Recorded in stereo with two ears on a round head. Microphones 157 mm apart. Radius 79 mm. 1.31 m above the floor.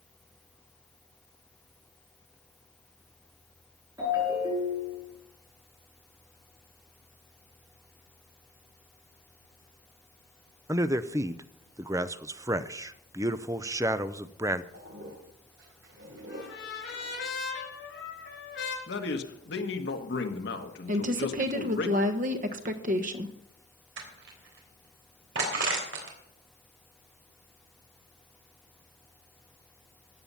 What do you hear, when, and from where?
4.0 s a ringtone: 25° right (ahead or behind), 6.5 m
10.7 s a man speaking: 20° right (ahead or behind), 0.5 m
14.7 s a toilet flushing: 75° right (ahead or behind), 3 m
16.3 s a trumpet: 70° left (ahead or behind), 4 m
18.9 s a man speaking: 65° left (ahead or behind), 1.5 m
20.9 s a woman speaking: 45° right (ahead or behind), 1.2 m
24.0 s crushing: 75° right (ahead or behind), 3.5 m